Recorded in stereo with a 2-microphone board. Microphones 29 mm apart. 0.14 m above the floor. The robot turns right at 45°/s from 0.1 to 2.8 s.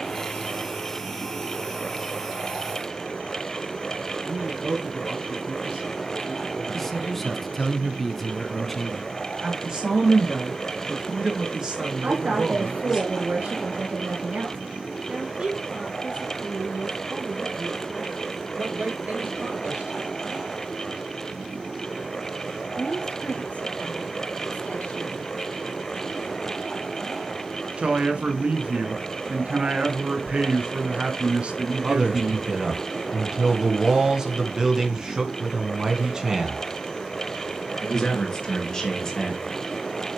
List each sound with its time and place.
4.2 s a man speaking: 50° right (ahead or behind), 3 m
6.7 s a man speaking: 10° left (ahead or behind), 1.3 m
9.4 s a woman speaking: 25° right (ahead or behind), 3.5 m
12.0 s a woman speaking: 55° right (ahead or behind), 2.5 m
15.1 s a woman speaking: 40° right (ahead or behind), 3 m
18.6 s a woman speaking: 65° right (ahead or behind), 5 m
22.8 s a woman speaking: 60° left (ahead or behind), 2.0 m
27.8 s a man speaking: 45° right (ahead or behind), 1.3 m
31.8 s a man speaking: 20° right (ahead or behind), 1.6 m
37.8 s a man speaking: 25° left (ahead or behind), 2.5 m